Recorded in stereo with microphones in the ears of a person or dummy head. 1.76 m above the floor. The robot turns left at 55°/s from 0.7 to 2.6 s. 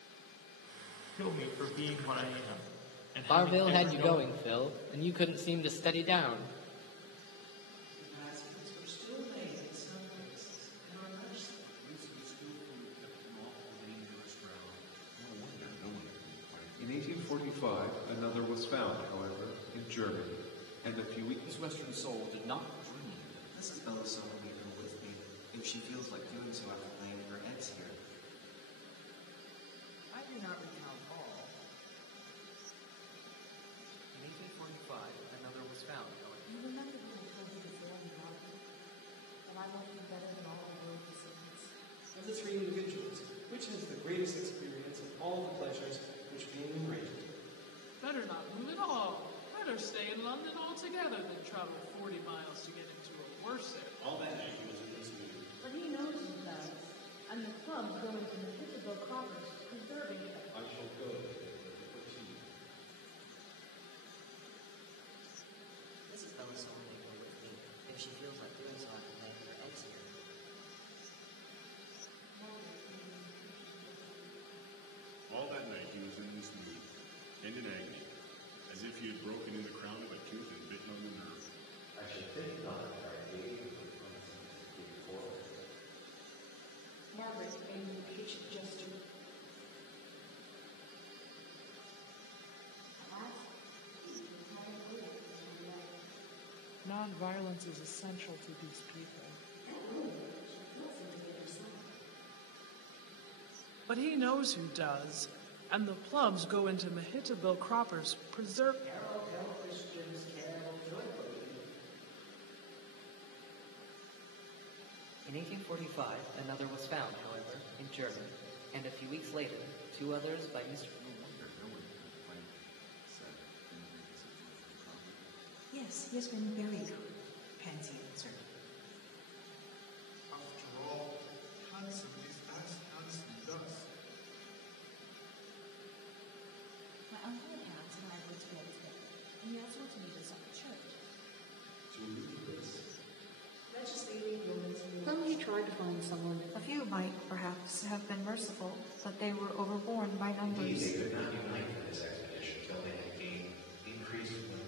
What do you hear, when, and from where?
1.2 s a man speaking: 130° left, 1.2 m; by 4.3 s 50° left, 1.2 m
3.3 s a man speaking: 40° left (ahead or behind), 0.6 m
8.0 s a woman speaking: 80° right, 4 m
11.6 s a man speaking: 65° right (ahead or behind), 1.6 m
15.2 s a man speaking: 45° left (ahead or behind), 1.4 m
16.8 s a man speaking: 80° left, 1.3 m
21.4 s a man speaking: 25° right (ahead or behind), 1.9 m
23.5 s a man speaking: 85° left, 2.5 m
30.1 s a man speaking: 50° left (ahead or behind), 1.3 m
34.1 s a man speaking: 65° right (ahead or behind), 1.2 m
36.5 s a woman speaking: 60° left (ahead or behind), 1.3 m
42.1 s a man speaking: 35° right (ahead or behind), 4.5 m
48.0 s a woman speaking: 80° left, 1.2 m
54.0 s a man speaking: 75° right (ahead or behind), 4 m
55.6 s a woman speaking: 20° left (ahead or behind), 2 m
60.5 s a man speaking: 15° left (ahead or behind), 5.5 m
66.1 s a man speaking: 75° right (ahead or behind), 2 m
72.3 s a woman speaking: 40° right (ahead or behind), 6.5 m
75.3 s a man speaking: 65° right (ahead or behind), 1.6 m
82.0 s a man speaking: 20° left (ahead or behind), 4.5 m
87.1 s a woman speaking: 35° left (ahead or behind), 3.5 m
93.0 s a woman speaking: 80° right, 2.5 m
96.8 s a woman speaking: 45° left (ahead or behind), 0.5 m
99.5 s a woman speaking: 85° left, 5.5 m
103.9 s a woman speaking: 80° right, 0.5 m
108.8 s a man speaking: 20° right (ahead or behind), 5.5 m
115.2 s a man speaking: 30° right (ahead or behind), 1.2 m
121.0 s a man speaking: 70° right (ahead or behind), 2 m
125.7 s a woman speaking: 60° left (ahead or behind), 1.8 m
130.3 s a man speaking: 75° left (ahead or behind), 2.5 m
137.1 s a woman speaking: 65° right (ahead or behind), 1.6 m
141.9 s a man speaking: 55° right (ahead or behind), 6.5 m
143.7 s a woman speaking: 50° left (ahead or behind), 5 m
145.1 s a woman speaking: 55° right (ahead or behind), 1.4 m
146.5 s a woman speaking: 15° left (ahead or behind), 1.1 m
150.4 s a man speaking: 50° left (ahead or behind), 5.5 m